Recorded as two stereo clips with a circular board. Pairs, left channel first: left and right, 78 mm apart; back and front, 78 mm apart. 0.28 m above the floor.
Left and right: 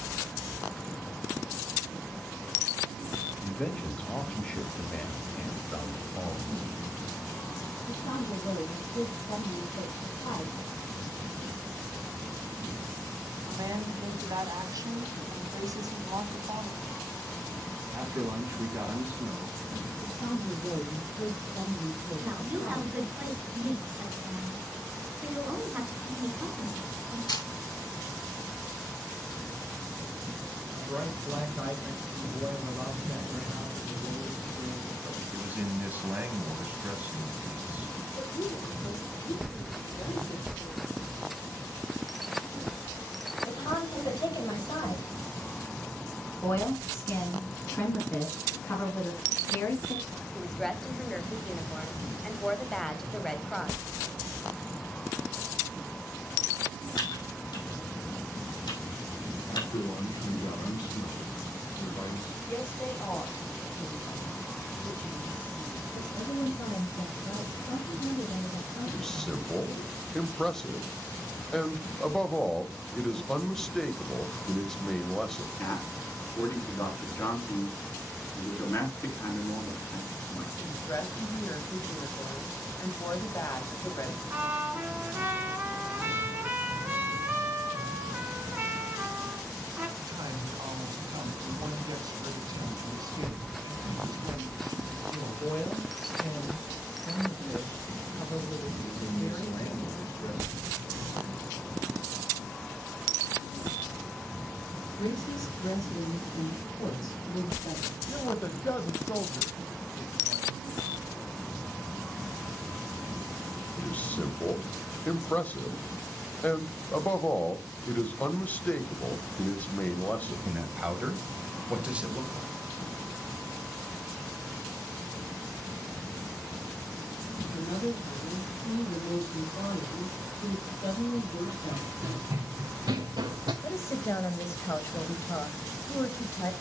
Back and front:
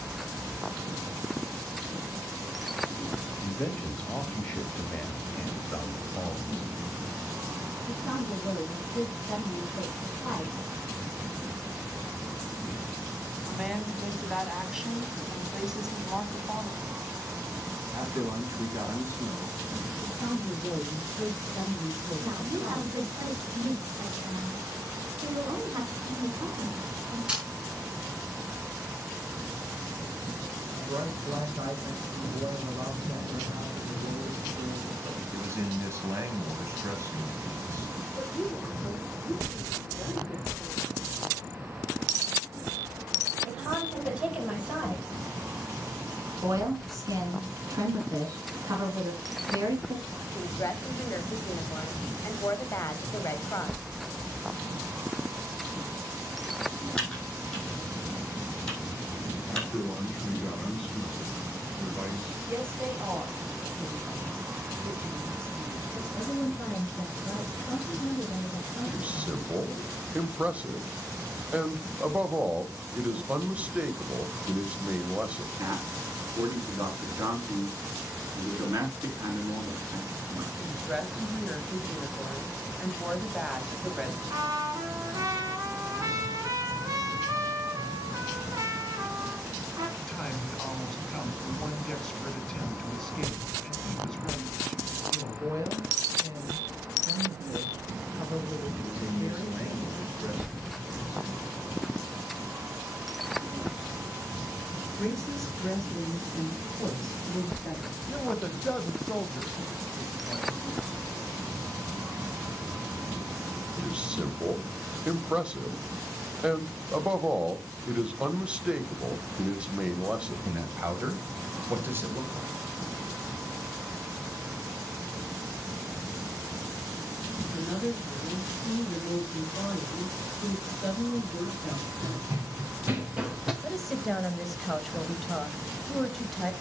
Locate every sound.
3.4 s a man speaking: 135° left, 1.2 m
7.9 s a woman speaking: 90° left, 5 m
13.5 s a woman speaking: 85° right, 1.6 m
17.9 s a man speaking: 40° right, 2.5 m
20.0 s a woman speaking: 70° left, 4 m
22.2 s a woman speaking: 25° right, 3 m
27.3 s a camera shutter: 75° left, 3 m
30.7 s a man speaking: 5° right, 3 m
35.3 s a man speaking: 35° right, 2 m
38.2 s a woman speaking: 95° left, 5 m
43.5 s a woman speaking: 75° left, 6.5 m
46.4 s a woman speaking: 35° left, 3 m
50.4 s a woman speaking: 175° left, 1.2 m
57.0 s typing on a keyboard: 100° left, 4 m
59.5 s a man speaking: 95° left, 5 m
62.5 s a woman speaking: 40° left, 1.8 m
65.9 s a woman speaking: 115° left, 4 m
68.9 s a man speaking: 20° left, 1.0 m
75.6 s a man speaking: 40° left, 3.5 m
80.6 s a woman speaking: 75° left, 1.7 m
84.3 s a trumpet: 25° right, 2.5 m
90.0 s a man speaking: 95° right, 2.5 m
95.4 s a woman speaking: 45° left, 3 m
98.8 s a man speaking: 70° left, 5 m
105.0 s a woman speaking: 95° left, 4.5 m
108.1 s a man speaking: 100° left, 1.0 m
113.8 s a man speaking: 55° left, 0.9 m
120.5 s a man speaking: 30° right, 1.5 m
127.4 s a woman speaking: 90° left, 5 m
131.2 s running footsteps: 20° right, 2.5 m; by 133.5 s 85° right, 1.4 m
133.6 s a woman speaking: 95° left, 1.3 m